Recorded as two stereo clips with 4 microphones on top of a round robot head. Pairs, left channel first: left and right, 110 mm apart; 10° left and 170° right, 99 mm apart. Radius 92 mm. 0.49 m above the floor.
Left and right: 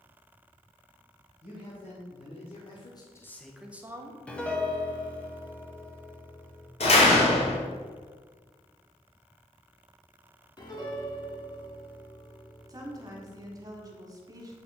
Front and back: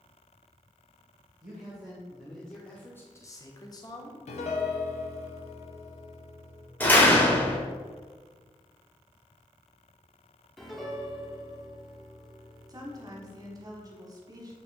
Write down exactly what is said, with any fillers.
You have then limited your efforts to sacred song? Sometimes the intelligible speech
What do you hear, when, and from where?
1.4 s a man speaking: 105° left, 2 m; by 4.2 s 35° right, 1.2 m
4.3 s a piano: 10° left, 0.8 m
6.8 s a door slam: 80° left, 1.5 m
10.6 s a piano: 100° left, 1.4 m
12.7 s a woman speaking: 135° right, 1.4 m